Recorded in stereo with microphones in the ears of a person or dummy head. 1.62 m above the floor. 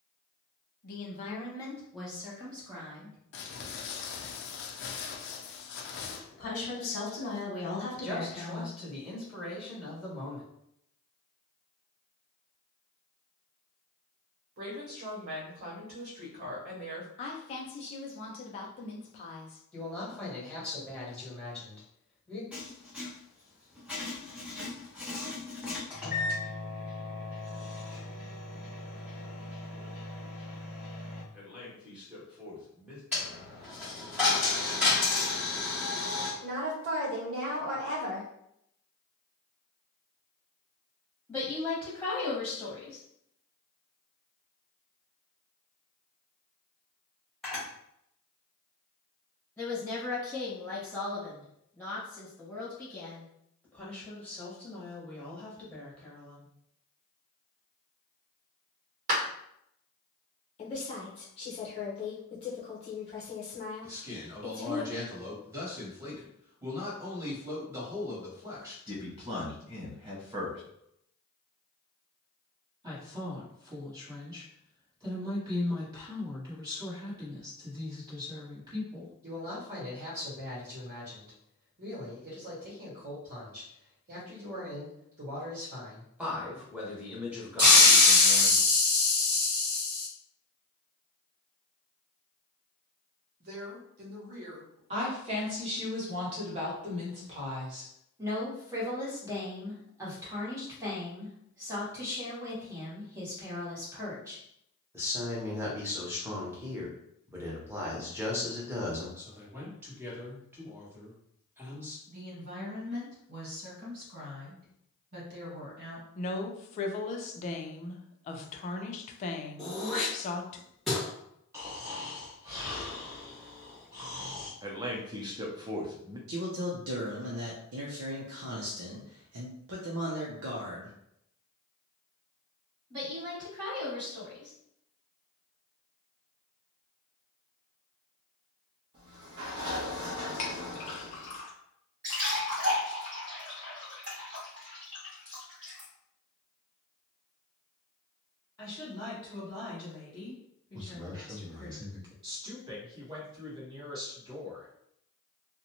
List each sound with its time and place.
0.8 s a woman speaking: 50° left (ahead or behind), 0.8 m; by 3.2 s 35° right (ahead or behind), 1.2 m
3.3 s crumpling: 55° left (ahead or behind), 0.6 m
6.3 s a woman speaking: 55° left (ahead or behind), 1.1 m
8.0 s a man speaking: 5° right (ahead or behind), 1.3 m
14.6 s a woman speaking: 45° right (ahead or behind), 0.9 m
17.2 s a woman speaking: 30° left (ahead or behind), 0.6 m
19.7 s a man speaking: 5° left (ahead or behind), 1.3 m
22.5 s writing: 5° right (ahead or behind), 0.6 m
25.9 s a microwave: 5° right (ahead or behind), 0.8 m
31.3 s a man speaking: 10° right (ahead or behind), 1.3 m
33.1 s a dropped coin: 10° right (ahead or behind), 1.0 m
36.4 s a woman speaking: 45° right (ahead or behind), 1.3 m
41.3 s a woman speaking: 5° left (ahead or behind), 0.9 m
47.4 s a camera shutter: centre (ahead or behind), 1.1 m
49.6 s a woman speaking: 10° left (ahead or behind), 1.5 m
53.6 s a woman speaking: 10° left (ahead or behind), 0.8 m
59.1 s a clap: 50° right (ahead or behind), 1.2 m
60.6 s a woman speaking: 35° left (ahead or behind), 0.8 m
63.8 s a man speaking: 20° right (ahead or behind), 1.3 m
68.9 s a man speaking: 25° right (ahead or behind), 1.2 m
72.8 s a woman speaking: 25° right (ahead or behind), 1.3 m
79.2 s a man speaking: 55° right (ahead or behind), 1.0 m
86.2 s a man speaking: 5° right (ahead or behind), 0.9 m
87.6 s a hiss: 50° right (ahead or behind), 1.4 m
93.4 s a woman speaking: 50° right (ahead or behind), 0.9 m
94.9 s a woman speaking: 35° right (ahead or behind), 1.2 m
98.2 s a woman speaking: 20° right (ahead or behind), 1.1 m
104.9 s a man speaking: 10° right (ahead or behind), 0.8 m
109.2 s a man speaking: 15° right (ahead or behind), 1.0 m
112.1 s a woman speaking: 55° right (ahead or behind), 1.5 m
116.2 s a woman speaking: 40° left (ahead or behind), 0.5 m
119.6 s throat clearing: 5° right (ahead or behind), 0.6 m
121.5 s snoring: 15° right (ahead or behind), 1.0 m
124.6 s a man speaking: 20° right (ahead or behind), 0.6 m
126.3 s a man speaking: 70° right (ahead or behind), 0.5 m
132.9 s a woman speaking: 30° right (ahead or behind), 1.4 m
138.9 s a sliding door: 30° right (ahead or behind), 0.6 m
140.4 s a clink: 35° left (ahead or behind), 0.6 m
142.0 s a splash: 40° right (ahead or behind), 1.7 m
148.6 s a woman speaking: 20° left (ahead or behind), 1.2 m
150.7 s a man speaking: 20° right (ahead or behind), 0.8 m
152.2 s a man speaking: 25° right (ahead or behind), 1.3 m